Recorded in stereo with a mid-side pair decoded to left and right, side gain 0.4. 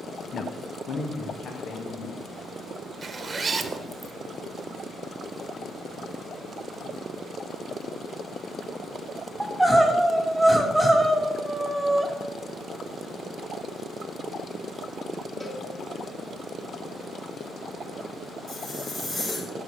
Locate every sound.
0.3 s a man speaking: 55° left, 1.3 m; by 2.3 s 75° left, 2.5 m
3.0 s a zipper: 35° right, 1.1 m
9.4 s crying: straight ahead, 2.5 m
15.4 s a cowbell: 10° left, 3.5 m
18.5 s a zipper: 50° left, 6.5 m